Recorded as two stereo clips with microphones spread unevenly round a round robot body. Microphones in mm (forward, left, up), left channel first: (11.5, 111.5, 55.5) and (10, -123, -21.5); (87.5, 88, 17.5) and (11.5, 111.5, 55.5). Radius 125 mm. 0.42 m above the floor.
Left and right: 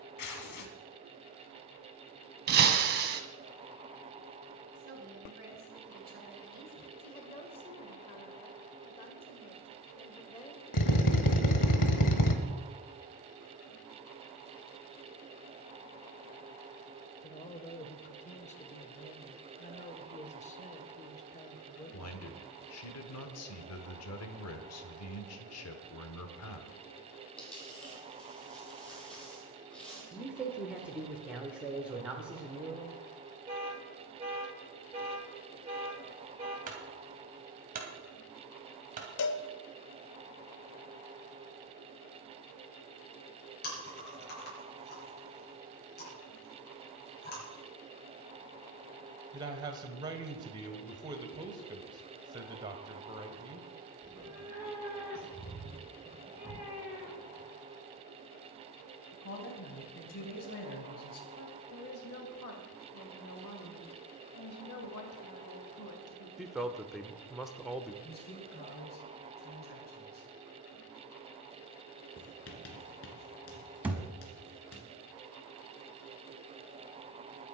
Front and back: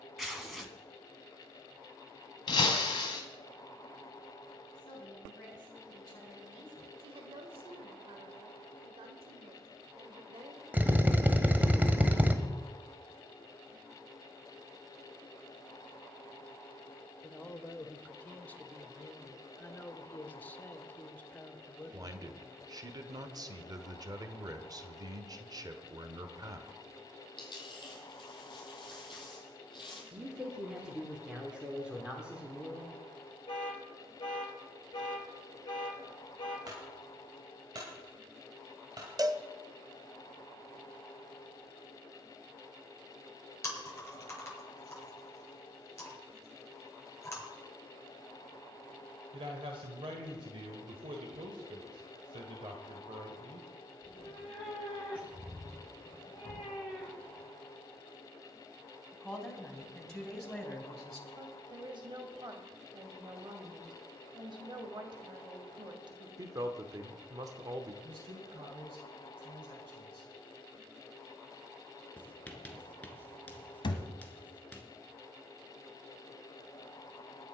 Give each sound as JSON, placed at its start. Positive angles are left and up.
{"t": 0.2, "sound": "tearing paper", "azimuth_deg": 75, "distance_m": 2.0}
{"t": 2.5, "sound": "breaking glass", "azimuth_deg": -45, "distance_m": 1.4}
{"t": 4.8, "sound": "a woman speaking", "azimuth_deg": -45, "distance_m": 5.5}
{"t": 7.0, "sound": "a woman speaking", "azimuth_deg": 165, "distance_m": 1.8}
{"t": 10.7, "sound": "a drill", "azimuth_deg": 85, "distance_m": 1.3}
{"t": 17.2, "sound": "a man speaking", "azimuth_deg": 20, "distance_m": 1.3}
{"t": 21.9, "sound": "a man speaking", "azimuth_deg": 110, "distance_m": 1.5}
{"t": 27.4, "sound": "a dropped coin", "azimuth_deg": 5, "distance_m": 4.0}
{"t": 30.1, "sound": "a man speaking", "azimuth_deg": -70, "distance_m": 1.5}
{"t": 33.5, "sound": "an alarm", "azimuth_deg": -20, "distance_m": 7.0}
{"t": 36.7, "sound": "a clunk", "azimuth_deg": -135, "distance_m": 2.5}
{"t": 39.2, "sound": "a cowbell", "azimuth_deg": 110, "distance_m": 1.0}
{"t": 43.6, "sound": "chewing", "azimuth_deg": 35, "distance_m": 6.0}
{"t": 49.3, "sound": "a man speaking", "azimuth_deg": -150, "distance_m": 1.6}
{"t": 54.0, "sound": "a cat meowing", "azimuth_deg": -5, "distance_m": 8.0}
{"t": 59.1, "sound": "a woman speaking", "azimuth_deg": 60, "distance_m": 3.5}
{"t": 61.4, "sound": "a woman speaking", "azimuth_deg": 125, "distance_m": 2.5}
{"t": 66.4, "sound": "a man speaking", "azimuth_deg": -140, "distance_m": 0.8}
{"t": 68.0, "sound": "a man speaking", "azimuth_deg": 145, "distance_m": 5.0}
{"t": 72.2, "sound": "writing", "azimuth_deg": 55, "distance_m": 2.5}
{"t": 73.8, "sound": "a thud", "azimuth_deg": -10, "distance_m": 1.3}